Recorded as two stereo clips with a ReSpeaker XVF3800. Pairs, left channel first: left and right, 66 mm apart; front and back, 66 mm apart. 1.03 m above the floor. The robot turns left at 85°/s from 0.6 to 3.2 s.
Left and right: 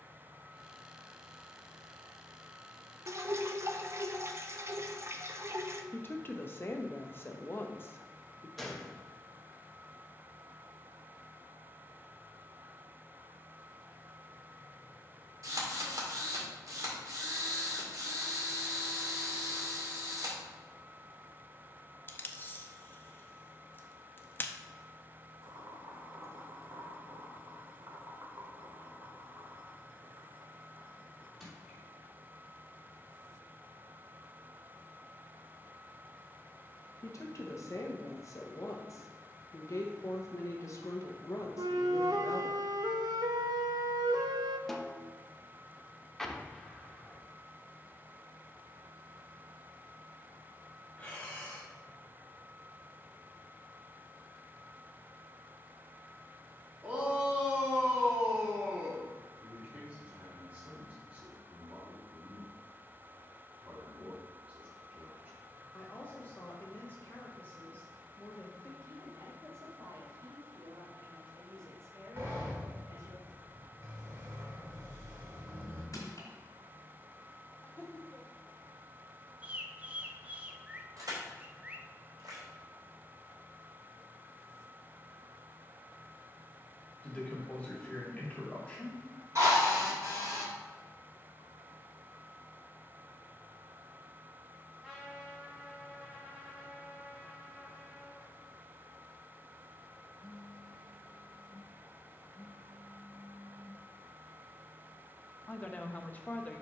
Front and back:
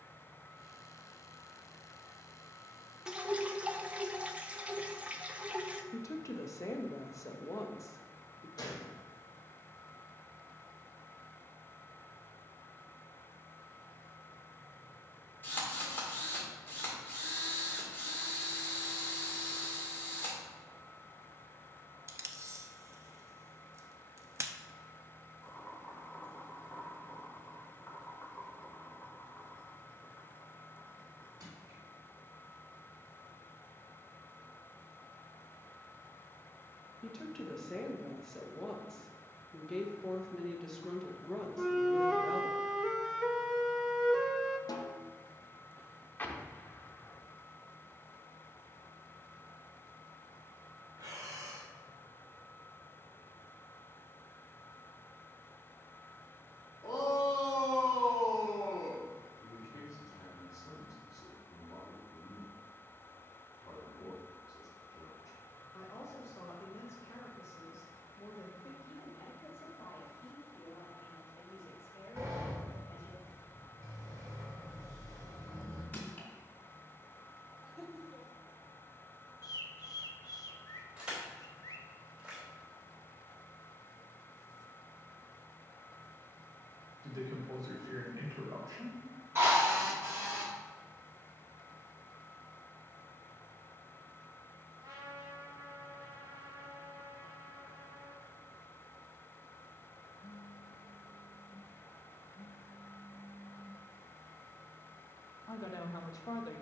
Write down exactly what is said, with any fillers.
He took to the sand baths at once. He took to the sand baths at once, and gave forth many disgruntled grunts to hear the babble. Oh! He thinks he's having sons, he said, in the body of the moon. Pardon more, says George. I also saw immense carapaces, more than fifteen maggots of five feet here on Antares' hair, as well. Did the composer fear an interruption? I don't know how much farther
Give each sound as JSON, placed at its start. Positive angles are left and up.
{"t": 3.1, "sound": "dripping", "azimuth_deg": -105, "distance_m": 0.5}
{"t": 5.9, "sound": "a woman speaking", "azimuth_deg": 35, "distance_m": 0.8}
{"t": 8.6, "sound": "a gunshot", "azimuth_deg": 0, "distance_m": 1.2}
{"t": 15.4, "sound": "a drill", "azimuth_deg": -60, "distance_m": 1.9}
{"t": 22.1, "sound": "tape being pulled", "azimuth_deg": 145, "distance_m": 0.5}
{"t": 25.4, "sound": "boiling", "azimuth_deg": -65, "distance_m": 1.5}
{"t": 31.4, "sound": "crushing", "azimuth_deg": -175, "distance_m": 2.5}
{"t": 37.0, "sound": "a woman speaking", "azimuth_deg": 80, "distance_m": 1.1}
{"t": 41.5, "sound": "a flute", "azimuth_deg": -95, "distance_m": 0.6}
{"t": 44.7, "sound": "a snare drum", "azimuth_deg": 5, "distance_m": 0.7}
{"t": 46.2, "sound": "an explosion", "azimuth_deg": 15, "distance_m": 0.7}
{"t": 51.0, "sound": "breathing", "azimuth_deg": 160, "distance_m": 1.7}
{"t": 56.8, "sound": "a shout", "azimuth_deg": -20, "distance_m": 2.0}
{"t": 59.4, "sound": "a man speaking", "azimuth_deg": -25, "distance_m": 3.0}
{"t": 65.7, "sound": "a woman speaking", "azimuth_deg": 35, "distance_m": 1.1}
{"t": 68.8, "sound": "a woman speaking", "azimuth_deg": -45, "distance_m": 2.0}
{"t": 72.2, "sound": "a sliding door", "azimuth_deg": -140, "distance_m": 2.5}
{"t": 75.9, "sound": "crushing", "azimuth_deg": 65, "distance_m": 2.0}
{"t": 77.6, "sound": "laughter", "azimuth_deg": 95, "distance_m": 0.7}
{"t": 79.4, "sound": "a bird", "azimuth_deg": -20, "distance_m": 0.6}
{"t": 81.0, "sound": "crushing", "azimuth_deg": -105, "distance_m": 3.0}
{"t": 87.0, "sound": "a man speaking", "azimuth_deg": 160, "distance_m": 2.0}
{"t": 89.3, "sound": "a drill", "azimuth_deg": -130, "distance_m": 2.5}
{"t": 94.8, "sound": "a trumpet", "azimuth_deg": -175, "distance_m": 1.6}
{"t": 100.2, "sound": "a phone buzzing", "azimuth_deg": 5, "distance_m": 0.7}
{"t": 105.5, "sound": "a woman speaking", "azimuth_deg": 25, "distance_m": 0.8}